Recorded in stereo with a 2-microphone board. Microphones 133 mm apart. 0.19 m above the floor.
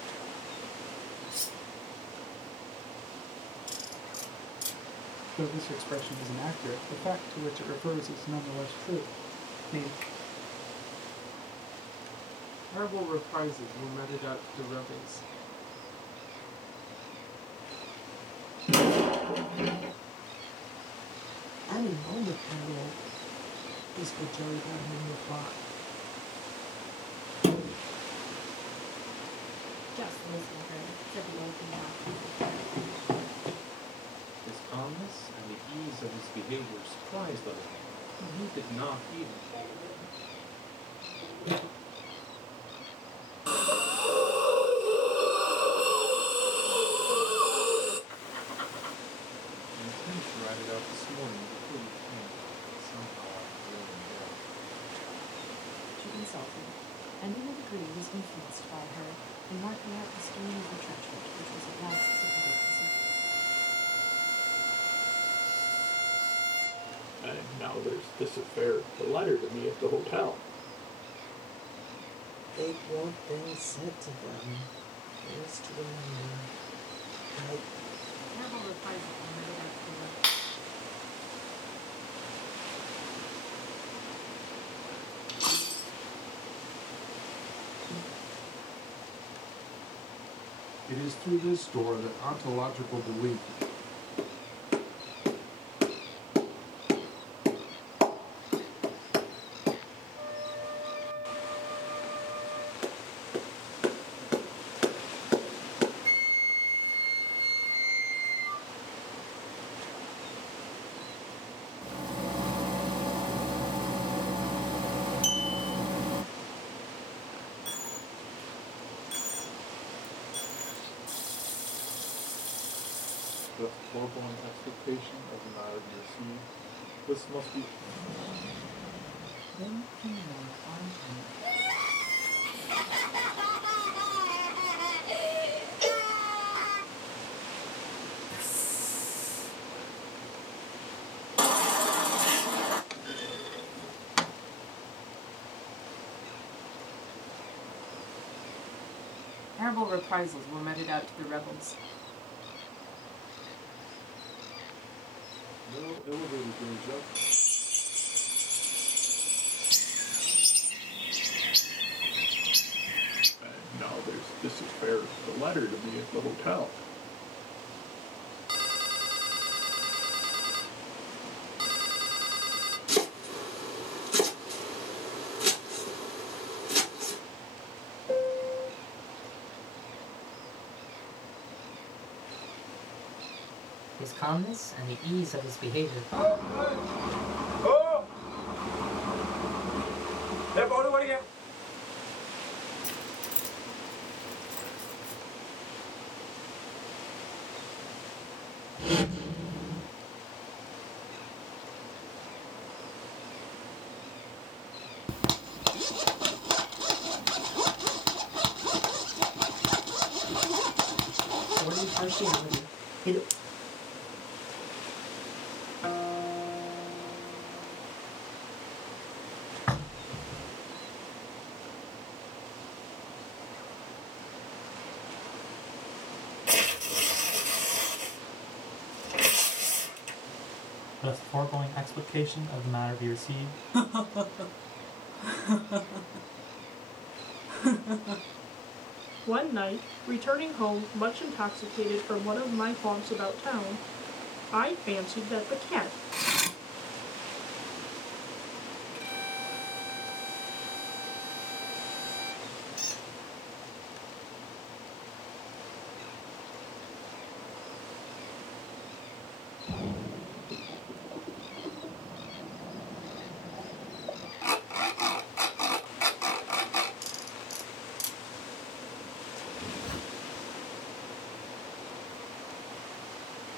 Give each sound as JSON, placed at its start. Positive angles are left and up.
{"t": 1.3, "sound": "cutlery clinking", "side_deg": -35, "distance_m": 3.0}
{"t": 3.7, "sound": "cutlery clinking", "side_deg": -35, "distance_m": 3.0}
{"t": 5.4, "sound": "a man speaking", "side_deg": -30, "distance_m": 1.1}
{"t": 10.0, "sound": "a finger snap", "side_deg": -20, "distance_m": 1.4}
{"t": 12.7, "sound": "a woman speaking", "side_deg": 25, "distance_m": 1.6}
{"t": 18.7, "sound": "a door slam", "side_deg": -55, "distance_m": 1.4}
{"t": 21.7, "sound": "a woman speaking", "side_deg": 30, "distance_m": 1.2}
{"t": 27.4, "sound": "a thud", "side_deg": -55, "distance_m": 1.2}
{"t": 29.9, "sound": "a woman speaking", "side_deg": -30, "distance_m": 2.0}
{"t": 31.7, "sound": "footsteps", "side_deg": -80, "distance_m": 1.9}
{"t": 34.5, "sound": "a man speaking", "side_deg": -30, "distance_m": 2.5}
{"t": 39.5, "sound": "a drawer", "side_deg": -50, "distance_m": 1.2}
{"t": 43.5, "sound": "a hiss", "side_deg": -5, "distance_m": 1.0}
{"t": 48.1, "sound": "breathing", "side_deg": 20, "distance_m": 1.0}
{"t": 49.8, "sound": "a man speaking", "side_deg": -35, "distance_m": 2.0}
{"t": 56.0, "sound": "a woman speaking", "side_deg": 15, "distance_m": 1.0}
{"t": 61.9, "sound": "a violin", "side_deg": -35, "distance_m": 1.3}
{"t": 67.2, "sound": "a man speaking", "side_deg": 0, "distance_m": 3.5}
{"t": 72.5, "sound": "a woman speaking", "side_deg": -20, "distance_m": 3.5}
{"t": 78.3, "sound": "a woman speaking", "side_deg": 10, "distance_m": 1.5}
{"t": 80.2, "sound": "a clap", "side_deg": 10, "distance_m": 1.2}
{"t": 85.3, "sound": "a dropped coin", "side_deg": 40, "distance_m": 0.6}
{"t": 87.9, "sound": "a snare drum", "side_deg": -50, "distance_m": 2.5}
{"t": 90.9, "sound": "a man speaking", "side_deg": 5, "distance_m": 1.4}
{"t": 93.6, "sound": "a clap", "side_deg": -50, "distance_m": 1.9}
{"t": 100.1, "sound": "a flute", "side_deg": -45, "distance_m": 0.7}
{"t": 102.8, "sound": "a clap", "side_deg": -5, "distance_m": 2.5}
{"t": 106.0, "sound": "a flute", "side_deg": -50, "distance_m": 2.5}
{"t": 111.8, "sound": "a rattle", "side_deg": -35, "distance_m": 0.6}
{"t": 115.2, "sound": "a clink", "side_deg": -40, "distance_m": 3.0}
{"t": 117.7, "sound": "a dropped coin", "side_deg": -60, "distance_m": 1.5}
{"t": 121.1, "sound": "a running tap", "side_deg": -40, "distance_m": 3.5}
{"t": 123.6, "sound": "a man speaking", "side_deg": -30, "distance_m": 3.0}
{"t": 127.8, "sound": "an explosion", "side_deg": -10, "distance_m": 2.5}
{"t": 129.5, "sound": "a woman speaking", "side_deg": -25, "distance_m": 2.5}
{"t": 131.4, "sound": "crying", "side_deg": -40, "distance_m": 1.9}
{"t": 135.8, "sound": "a cowbell", "side_deg": -55, "distance_m": 2.0}
{"t": 138.3, "sound": "a hiss", "side_deg": -15, "distance_m": 3.0}
{"t": 141.4, "sound": "a baby crying", "side_deg": -40, "distance_m": 1.7}
{"t": 142.9, "sound": "a clunk", "side_deg": 5, "distance_m": 0.5}
{"t": 149.6, "sound": "a woman speaking", "side_deg": -30, "distance_m": 1.2}
{"t": 155.7, "sound": "a man speaking", "side_deg": -40, "distance_m": 2.5}
{"t": 157.2, "sound": "a drill", "side_deg": -35, "distance_m": 3.5}
{"t": 159.7, "sound": "a bird", "side_deg": -40, "distance_m": 0.8}
{"t": 163.4, "sound": "a man speaking", "side_deg": -45, "distance_m": 2.0}
{"t": 168.5, "sound": "a ringtone", "side_deg": -35, "distance_m": 0.5}
{"t": 172.9, "sound": "chopping", "side_deg": -45, "distance_m": 3.5}
{"t": 178.1, "sound": "a piano", "side_deg": -20, "distance_m": 0.8}
{"t": 184.0, "sound": "a man speaking", "side_deg": -25, "distance_m": 1.5}
{"t": 186.1, "sound": "a shout", "side_deg": -5, "distance_m": 1.4}
{"t": 192.8, "sound": "keys jangling", "side_deg": -5, "distance_m": 0.7}
{"t": 198.8, "sound": "a whoosh", "side_deg": -50, "distance_m": 1.2}
{"t": 205.1, "sound": "a zipper", "side_deg": -40, "distance_m": 0.6}
{"t": 211.6, "sound": "a man speaking", "side_deg": -10, "distance_m": 2.5}
{"t": 213.3, "sound": "a pop", "side_deg": -40, "distance_m": 0.5}
{"t": 215.8, "sound": "a guitar", "side_deg": 10, "distance_m": 1.7}
{"t": 219.7, "sound": "knocking", "side_deg": 15, "distance_m": 1.1}
{"t": 226.5, "sound": "tearing paper", "side_deg": -75, "distance_m": 2.0}
{"t": 231.0, "sound": "a man speaking", "side_deg": 20, "distance_m": 1.6}
{"t": 233.7, "sound": "laughter", "side_deg": -15, "distance_m": 1.0}
{"t": 239.3, "sound": "a woman speaking", "side_deg": 0, "distance_m": 1.5}
{"t": 246.1, "sound": "cutlery clinking", "side_deg": 0, "distance_m": 0.6}
{"t": 248.9, "sound": "a violin", "side_deg": -15, "distance_m": 0.9}
{"t": 252.8, "sound": "a squeak", "side_deg": -45, "distance_m": 3.5}
{"t": 259.7, "sound": "a splash", "side_deg": -15, "distance_m": 3.5}
{"t": 264.4, "sound": "an alarm clock", "side_deg": 20, "distance_m": 0.9}
{"t": 267.0, "sound": "cutlery clinking", "side_deg": 25, "distance_m": 1.1}
{"t": 269.5, "sound": "a zipper", "side_deg": 35, "distance_m": 1.1}